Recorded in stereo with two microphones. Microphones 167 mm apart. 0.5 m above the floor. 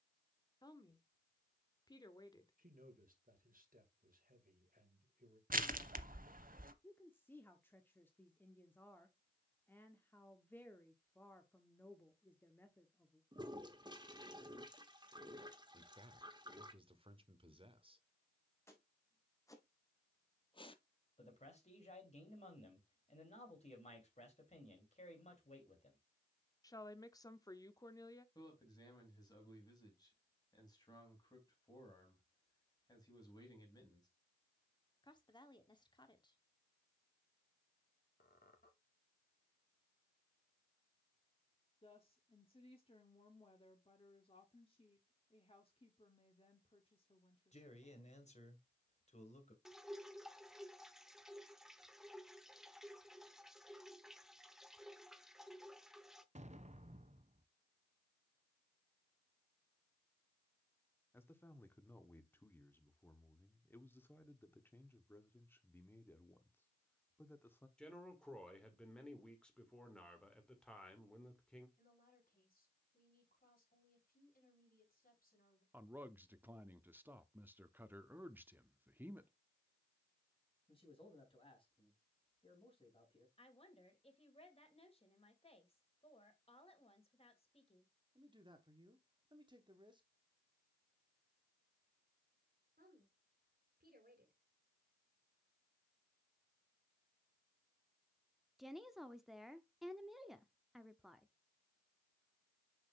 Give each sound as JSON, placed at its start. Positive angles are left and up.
{"t": 0.6, "sound": "a woman speaking", "side_deg": 25, "distance_m": 1.1}
{"t": 2.6, "sound": "a man speaking", "side_deg": -55, "distance_m": 2.0}
{"t": 5.5, "sound": "crushing", "side_deg": -55, "distance_m": 0.7}
{"t": 6.8, "sound": "a woman speaking", "side_deg": 10, "distance_m": 1.1}
{"t": 13.3, "sound": "a toilet flushing", "side_deg": -25, "distance_m": 1.2}
{"t": 15.7, "sound": "a man speaking", "side_deg": -35, "distance_m": 1.1}
{"t": 18.7, "sound": "footsteps", "side_deg": 15, "distance_m": 1.9}
{"t": 21.2, "sound": "a man speaking", "side_deg": 40, "distance_m": 3.0}
{"t": 26.6, "sound": "a woman speaking", "side_deg": 20, "distance_m": 0.7}
{"t": 28.4, "sound": "a man speaking", "side_deg": 25, "distance_m": 3.5}
{"t": 35.0, "sound": "a woman speaking", "side_deg": 25, "distance_m": 1.2}
{"t": 38.2, "sound": "a squeak", "side_deg": 65, "distance_m": 1.0}
{"t": 41.8, "sound": "a woman speaking", "side_deg": 35, "distance_m": 1.2}
{"t": 47.5, "sound": "a man speaking", "side_deg": 40, "distance_m": 2.0}
{"t": 49.6, "sound": "dripping", "side_deg": -5, "distance_m": 0.7}
{"t": 56.4, "sound": "an explosion", "side_deg": -45, "distance_m": 0.7}
{"t": 61.1, "sound": "a man speaking", "side_deg": 10, "distance_m": 1.1}
{"t": 67.8, "sound": "a man speaking", "side_deg": 5, "distance_m": 2.0}
{"t": 71.8, "sound": "a woman speaking", "side_deg": 55, "distance_m": 4.0}
{"t": 75.7, "sound": "a man speaking", "side_deg": -15, "distance_m": 0.7}
{"t": 80.7, "sound": "a man speaking", "side_deg": 30, "distance_m": 3.5}
{"t": 83.4, "sound": "a woman speaking", "side_deg": 35, "distance_m": 2.0}
{"t": 88.2, "sound": "a man speaking", "side_deg": -30, "distance_m": 1.2}
{"t": 92.8, "sound": "a woman speaking", "side_deg": -65, "distance_m": 2.5}
{"t": 98.6, "sound": "a woman speaking", "side_deg": 0, "distance_m": 0.7}